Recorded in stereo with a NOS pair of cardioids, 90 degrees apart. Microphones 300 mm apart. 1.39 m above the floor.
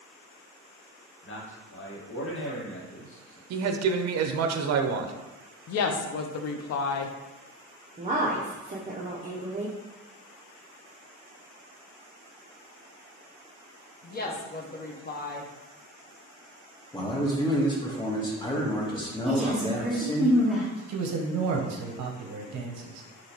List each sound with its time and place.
1.2 s a man speaking: 45° left, 1.7 m
3.5 s a man speaking: 60° right, 0.7 m
5.7 s a woman speaking: 60° left, 0.7 m
8.0 s a woman speaking: 25° right, 0.8 m
14.0 s a woman speaking: 35° left, 1.0 m
16.9 s a man speaking: 15° left, 1.3 m
19.2 s a woman speaking: straight ahead, 1.0 m
20.9 s a man speaking: 65° right, 0.8 m